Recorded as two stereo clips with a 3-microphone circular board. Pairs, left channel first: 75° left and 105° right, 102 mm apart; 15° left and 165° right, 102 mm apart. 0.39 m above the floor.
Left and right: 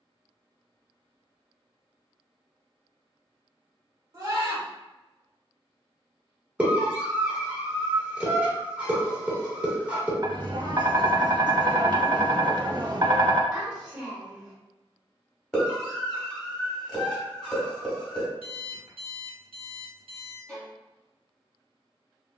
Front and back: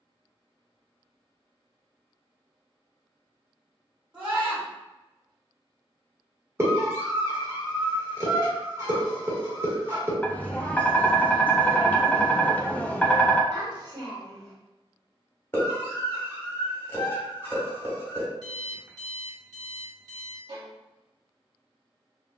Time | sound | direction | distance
4.1 | a scream | 100° right | 1.6 m
6.6 | a scream | 170° right | 1.1 m
10.2 | tapping | 60° right | 0.6 m
13.5 | a child speaking | straight behind | 1.4 m
15.5 | a scream | 5° left | 1.3 m
18.4 | an alarm clock | 120° right | 0.8 m
20.5 | a violin | 155° left | 0.8 m